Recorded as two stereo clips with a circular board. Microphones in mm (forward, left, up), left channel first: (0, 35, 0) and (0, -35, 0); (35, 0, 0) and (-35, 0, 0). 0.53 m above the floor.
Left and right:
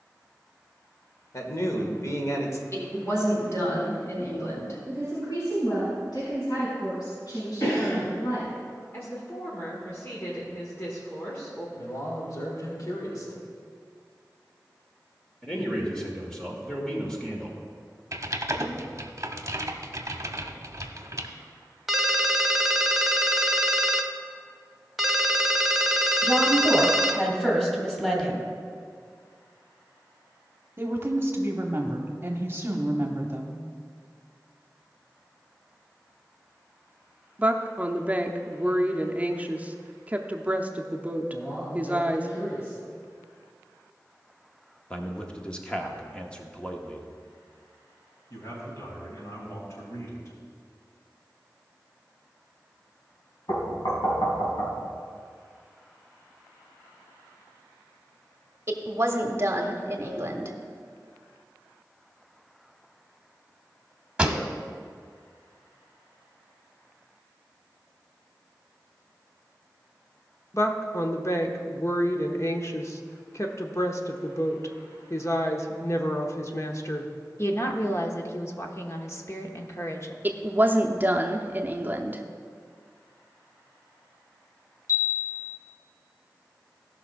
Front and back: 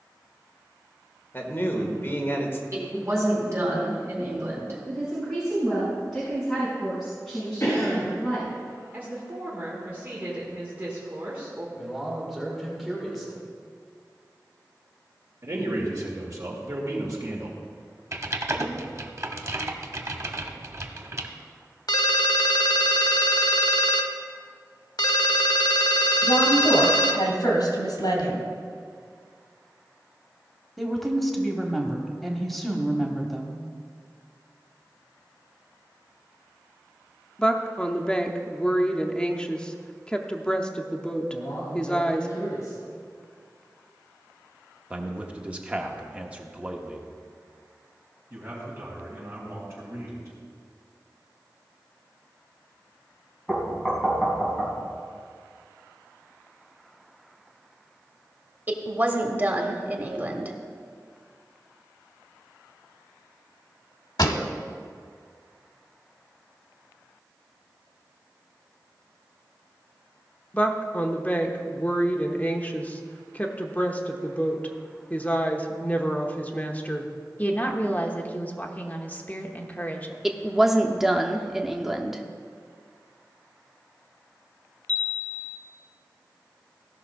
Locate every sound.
1.3 s a man speaking: 55° left, 1.6 m
2.7 s a woman speaking: 135° left, 4 m
4.9 s a woman speaking: 80° left, 4.5 m
7.6 s a cough: 50° left, 3 m
8.9 s a woman speaking: 125° left, 1.7 m
11.8 s a man speaking: 95° left, 1.9 m
15.4 s a man speaking: 165° left, 2 m
18.1 s typing on a keyboard: 135° right, 0.8 m
21.9 s a ringtone: 5° right, 0.7 m
26.2 s a woman speaking: 5° left, 2.5 m
30.8 s a woman speaking: 90° right, 1.1 m
37.4 s a woman speaking: 65° right, 0.7 m
41.3 s a man speaking: 45° left, 4 m
44.9 s a man speaking: 145° left, 1.0 m
48.3 s a man speaking: 125° left, 4 m
53.5 s knocking: 80° left, 3.5 m
58.7 s a woman speaking: 130° right, 1.1 m
64.2 s a pop: 15° right, 0.8 m
70.5 s a woman speaking: 65° left, 0.9 m
77.4 s a woman speaking: 60° left, 1.0 m
80.2 s a woman speaking: 105° right, 0.7 m
84.9 s a chime: 70° left, 0.7 m